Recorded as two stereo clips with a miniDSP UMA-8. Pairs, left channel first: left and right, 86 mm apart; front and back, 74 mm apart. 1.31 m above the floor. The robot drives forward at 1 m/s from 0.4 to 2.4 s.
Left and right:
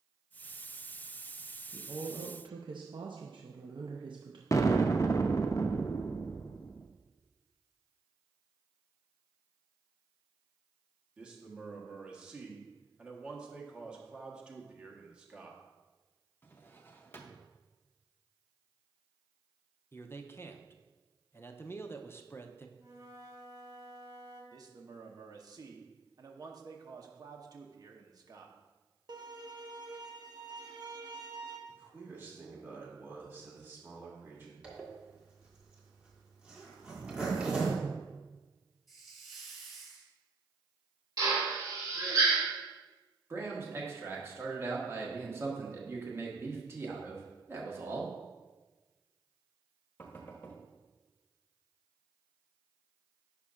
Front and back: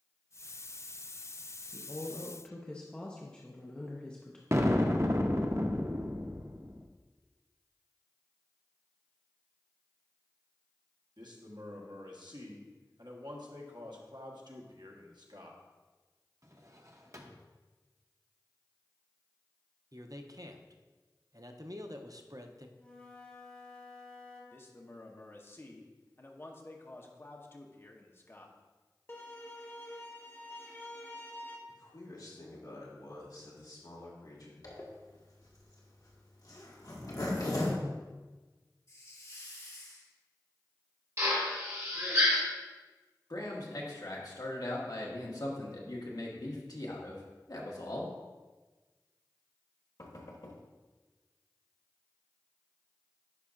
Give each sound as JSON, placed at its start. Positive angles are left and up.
{"t": 1.7, "sound": "a woman speaking", "azimuth_deg": -35, "distance_m": 1.0}
{"t": 4.5, "sound": "an explosion", "azimuth_deg": 135, "distance_m": 0.5}
{"t": 11.2, "sound": "a man speaking", "azimuth_deg": -170, "distance_m": 1.2}
{"t": 16.4, "sound": "a drawer", "azimuth_deg": 150, "distance_m": 0.6}
{"t": 19.9, "sound": "a man speaking", "azimuth_deg": 150, "distance_m": 0.5}
{"t": 22.8, "sound": "a flute", "azimuth_deg": -70, "distance_m": 1.2}
{"t": 24.5, "sound": "a man speaking", "azimuth_deg": -55, "distance_m": 0.9}
{"t": 29.1, "sound": "a violin", "azimuth_deg": -60, "distance_m": 0.8}
{"t": 31.7, "sound": "a man speaking", "azimuth_deg": -25, "distance_m": 1.9}
{"t": 34.6, "sound": "a zipper", "azimuth_deg": -15, "distance_m": 1.3}
{"t": 38.9, "sound": "a hiss", "azimuth_deg": -5, "distance_m": 1.5}
{"t": 41.2, "sound": "a drill", "azimuth_deg": -135, "distance_m": 2.0}
{"t": 43.3, "sound": "a man speaking", "azimuth_deg": -30, "distance_m": 1.3}
{"t": 50.0, "sound": "knocking", "azimuth_deg": 25, "distance_m": 1.0}